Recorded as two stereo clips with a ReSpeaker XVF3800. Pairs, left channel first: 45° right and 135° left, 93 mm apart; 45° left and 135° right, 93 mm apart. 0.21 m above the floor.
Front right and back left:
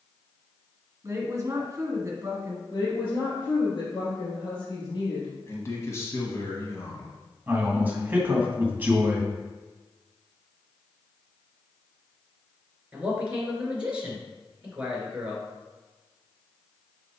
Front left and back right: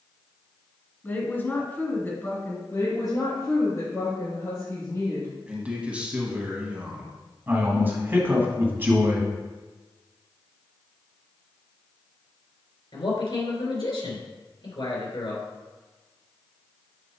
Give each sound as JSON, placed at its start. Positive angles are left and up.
{"t": 1.0, "sound": "a woman speaking", "azimuth_deg": 100, "distance_m": 1.9}
{"t": 2.7, "sound": "a woman speaking", "azimuth_deg": 0, "distance_m": 3.0}
{"t": 5.5, "sound": "a man speaking", "azimuth_deg": -70, "distance_m": 1.4}
{"t": 7.5, "sound": "a man speaking", "azimuth_deg": -175, "distance_m": 1.6}
{"t": 12.9, "sound": "a man speaking", "azimuth_deg": 60, "distance_m": 2.5}